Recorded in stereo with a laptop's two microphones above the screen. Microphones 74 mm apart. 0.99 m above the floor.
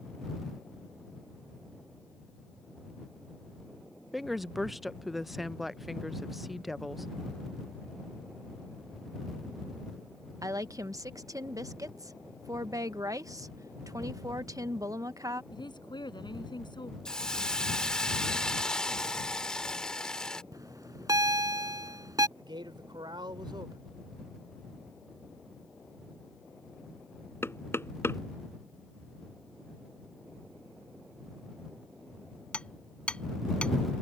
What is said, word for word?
Fingers burst up through the sand-black fingers of sea devils. I like him six tin biscuits, four bag rice, twenty-four tin bullamaka. It is queer that anything so... The gate of the corral was open.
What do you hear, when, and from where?
4.1 s a woman speaking: centre (ahead or behind)
10.4 s a woman speaking: 45° right (ahead or behind)
15.5 s a woman speaking: 75° left (ahead or behind)
17.1 s a hiss: 10° left (ahead or behind)
20.5 s a bell: 50° right (ahead or behind)
22.4 s a man speaking: 80° right
27.4 s knocking: 30° left (ahead or behind)
32.5 s hammering: 15° left (ahead or behind)